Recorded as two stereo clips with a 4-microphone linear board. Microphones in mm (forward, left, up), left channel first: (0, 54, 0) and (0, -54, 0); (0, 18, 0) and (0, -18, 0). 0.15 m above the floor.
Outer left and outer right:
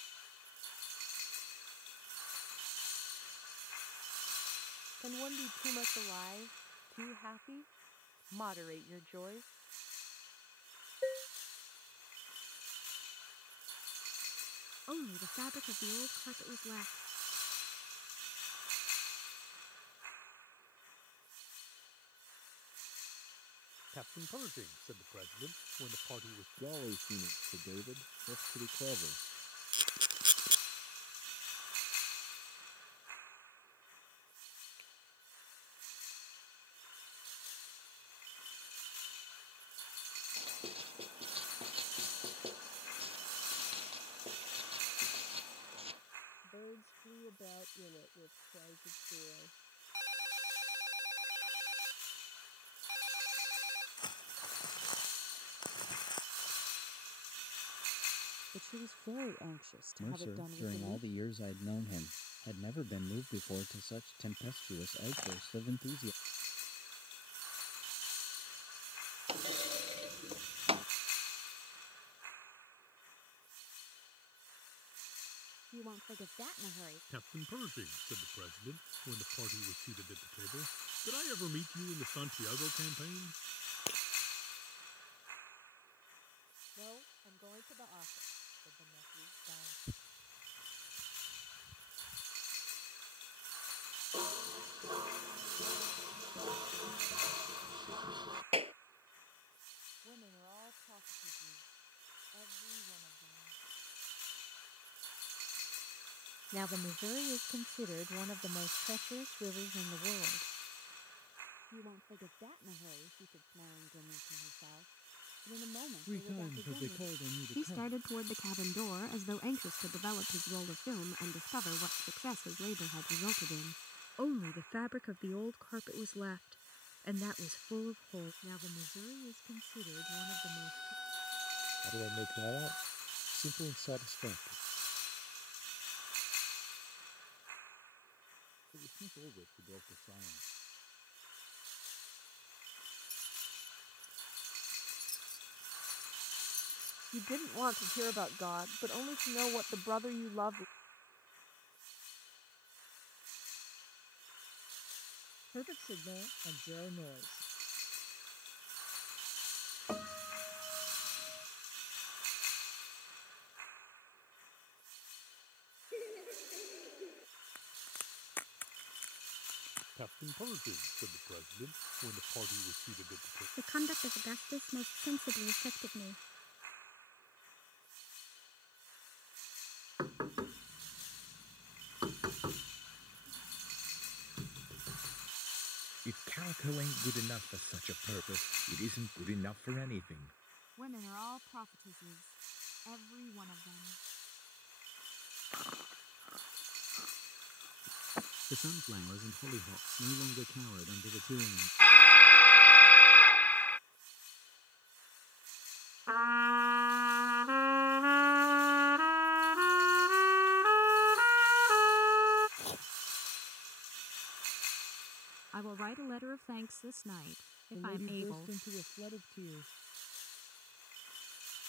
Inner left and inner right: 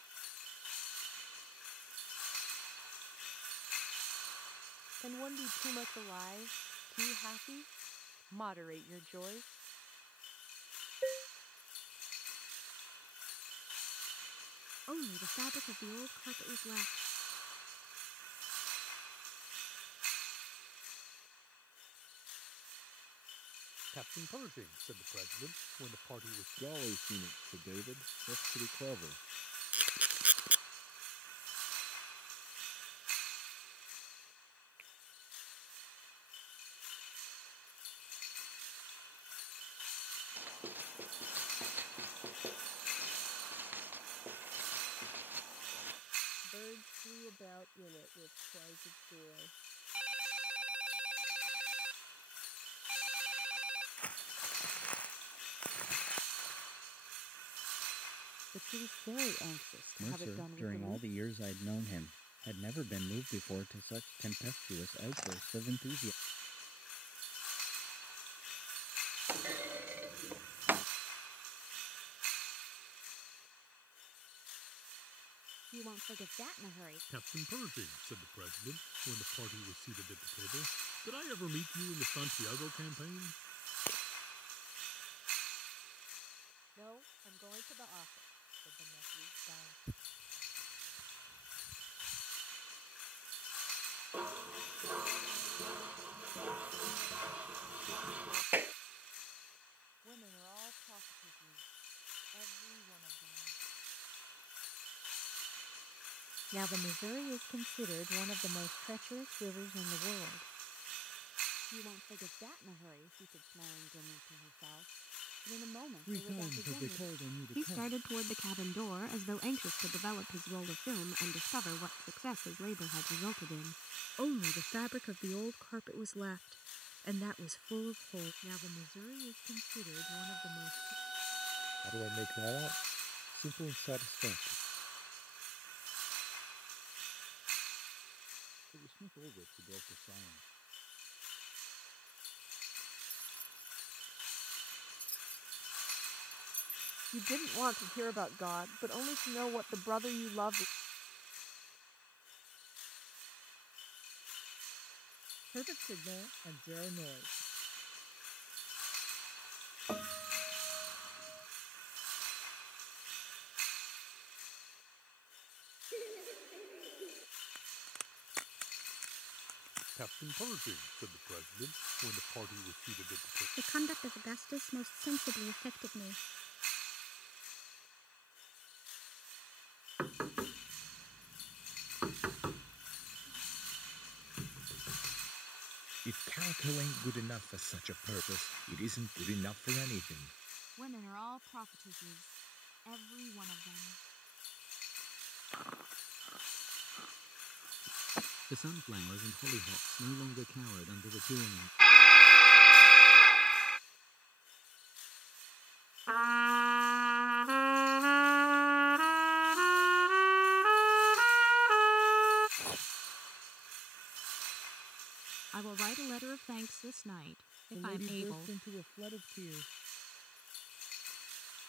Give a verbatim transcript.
Can one be too much alive, too happy? Moderate your joy. Only the fabric of the old carpet was left. Captain Pershing, said the president, when the party was... Golly, Phoenix, said David. That's pretty clever. Birds flew about in it with cries of joy. But she was very anxious to Mercer, have it done with during all the years I'd known him, had never been moved before to such tempestuous outbursts of enthusiasm. You won't forget that in a hurry. Captain Pershing, said the president, when the party was seated at the table, did I ever meet you in the Santiago campaign? No, I'm going to the office, said the nephew, bowing. Women are all talkative, every one of them. Now the Missouri is considered one of the most treacherous rivers in the world. You won't forget that in a hurry, she said, smiling grimly to herself. But in a moment, Three times have they called on you to He come. started toward the cabin door as though anxious to develop his roll of film and discover what success his labor had resulted in. Only the fabric of the old carpet was left, and that was full of holes. Now the Missouri is considered one of the most... How do I make that out? Simple and satisfactory. It was Smith Ulrich who broke the silence. You didn't want to hear about God, but only to know what the brother you loved. Perfect signal and zero noise. Captain Pershing, said the president, when the party was seated at the table. The conduct of Augustus most sensibly affected me. If calico ain't good enough for such a purpose, it isn't good enough for anything. Women are all prophetesses, every one of them. The sunflowers and hollyhocks no longer cowered under the tyranny. I will write a letter of thanks this night, if I'm able. Into a flood of tears.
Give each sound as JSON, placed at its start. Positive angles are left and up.
{"t": 5.0, "sound": "a woman speaking", "side_deg": -15}
{"t": 11.0, "sound": "dishes clattering", "side_deg": 0}
{"t": 14.9, "sound": "a woman speaking", "side_deg": -10}
{"t": 23.9, "sound": "a man speaking", "side_deg": -10}
{"t": 26.6, "sound": "a man speaking", "side_deg": -55}
{"t": 29.7, "sound": "a camera shutter", "side_deg": -50}
{"t": 34.8, "sound": "a finger snap", "side_deg": -50}
{"t": 40.4, "sound": "writing", "side_deg": -60}
{"t": 46.4, "sound": "a woman speaking", "side_deg": 80}
{"t": 49.9, "sound": "a ringtone", "side_deg": -35}
{"t": 54.0, "sound": "crumpling", "side_deg": 45}
{"t": 58.5, "sound": "a woman speaking", "side_deg": -60}
{"t": 60.0, "sound": "a man speaking", "side_deg": 50}
{"t": 65.1, "sound": "a camera shutter", "side_deg": -20}
{"t": 69.3, "sound": "a clunk", "side_deg": -60}
{"t": 75.7, "sound": "a woman speaking", "side_deg": -25}
{"t": 77.1, "sound": "a man speaking", "side_deg": -5}
{"t": 83.9, "sound": "breaking glass", "side_deg": 70}
{"t": 86.8, "sound": "a woman speaking", "side_deg": -55}
{"t": 89.9, "sound": "tearing paper", "side_deg": -10}
{"t": 94.1, "sound": "dishes clattering", "side_deg": -40}
{"t": 98.5, "sound": "a clap", "side_deg": -65}
{"t": 100.0, "sound": "a woman speaking", "side_deg": -55}
{"t": 106.5, "sound": "a woman speaking", "side_deg": -15}
{"t": 111.7, "sound": "a woman speaking", "side_deg": -70}
{"t": 116.1, "sound": "a man speaking", "side_deg": 15}
{"t": 117.5, "sound": "a woman speaking", "side_deg": 30}
{"t": 124.2, "sound": "a woman speaking", "side_deg": -10}
{"t": 128.4, "sound": "a woman speaking", "side_deg": 35}
{"t": 129.9, "sound": "a violin", "side_deg": -5}
{"t": 131.8, "sound": "a man speaking", "side_deg": 60}
{"t": 138.7, "sound": "a man speaking", "side_deg": -30}
{"t": 143.1, "sound": "keys jangling", "side_deg": 40}
{"t": 147.1, "sound": "a woman speaking", "side_deg": -25}
{"t": 155.5, "sound": "a woman speaking", "side_deg": 40}
{"t": 159.9, "sound": "a piano", "side_deg": 0}
{"t": 165.9, "sound": "laughter", "side_deg": 0}
{"t": 167.6, "sound": "a crack", "side_deg": 15}
{"t": 170.0, "sound": "a man speaking", "side_deg": -60}
{"t": 173.6, "sound": "a woman speaking", "side_deg": -15}
{"t": 180.0, "sound": "knocking", "side_deg": -40}
{"t": 186.1, "sound": "a man speaking", "side_deg": -15}
{"t": 190.8, "sound": "a woman speaking", "side_deg": -15}
{"t": 195.5, "sound": "chewing", "side_deg": -15}
{"t": 198.5, "sound": "a man speaking", "side_deg": -30}
{"t": 201.8, "sound": "an alarm", "side_deg": 15}
{"t": 206.1, "sound": "a trumpet", "side_deg": -25}
{"t": 212.6, "sound": "chopping", "side_deg": 80}
{"t": 215.5, "sound": "a woman speaking", "side_deg": -25}
{"t": 217.7, "sound": "a woman speaking", "side_deg": 55}